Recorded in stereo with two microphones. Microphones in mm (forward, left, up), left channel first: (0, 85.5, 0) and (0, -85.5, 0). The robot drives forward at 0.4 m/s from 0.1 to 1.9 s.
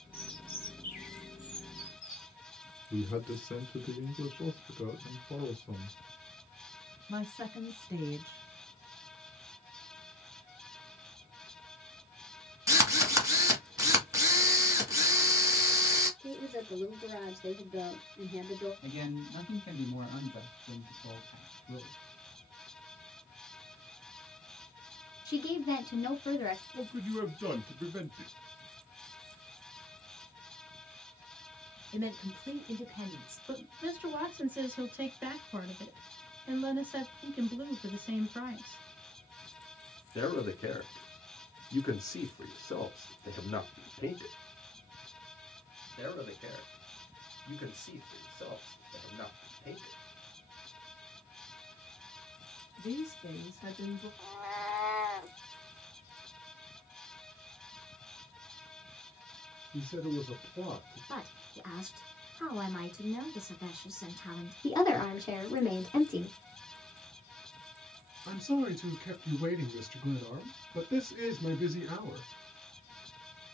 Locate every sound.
0.1 s a bird: 60° left (ahead or behind), 0.9 m; by 2.3 s 45° left (ahead or behind), 1.2 m
2.9 s a man speaking: 5° left (ahead or behind), 2 m
7.1 s a woman speaking: 15° right (ahead or behind), 1.4 m
12.7 s a drill: 20° right (ahead or behind), 1.4 m
16.2 s a woman speaking: 5° right (ahead or behind), 2 m
18.8 s a man speaking: 35° left (ahead or behind), 1.6 m
25.2 s a woman speaking: 25° left (ahead or behind), 1.1 m
26.7 s a man speaking: 10° right (ahead or behind), 1.8 m
31.9 s a woman speaking: 15° right (ahead or behind), 1.3 m
33.5 s a woman speaking: 10° right (ahead or behind), 1.1 m
40.1 s a man speaking: 20° left (ahead or behind), 1.1 m
46.0 s a man speaking: 5° left (ahead or behind), 1.8 m
52.8 s a woman speaking: 20° left (ahead or behind), 1.5 m
54.2 s a cat meowing: 5° right (ahead or behind), 0.7 m
59.7 s a man speaking: 5° left (ahead or behind), 1.9 m
61.1 s a woman speaking: 5° right (ahead or behind), 1.0 m
64.6 s a woman speaking: 25° left (ahead or behind), 1.5 m
68.2 s a man speaking: centre (ahead or behind), 1.9 m